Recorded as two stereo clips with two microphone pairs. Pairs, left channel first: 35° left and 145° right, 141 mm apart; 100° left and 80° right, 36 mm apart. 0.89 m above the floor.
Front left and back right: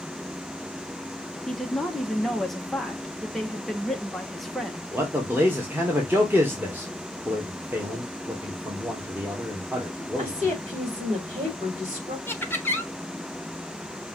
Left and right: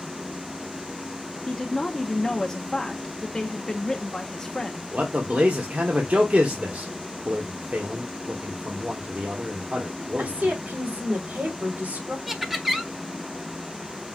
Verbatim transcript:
He did not even know as a fact that they had been written by his friend. What the blazes kind of a joke is this? Blurted Phelan, looking from one to the other in utter bewilderment. I see it piece in the paper describing.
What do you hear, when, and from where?
1.5 s a woman speaking: 125° left, 0.8 m
4.9 s a man speaking: 75° right, 1.1 m
10.2 s a woman speaking: 105° right, 3 m
12.3 s laughter: 5° right, 0.5 m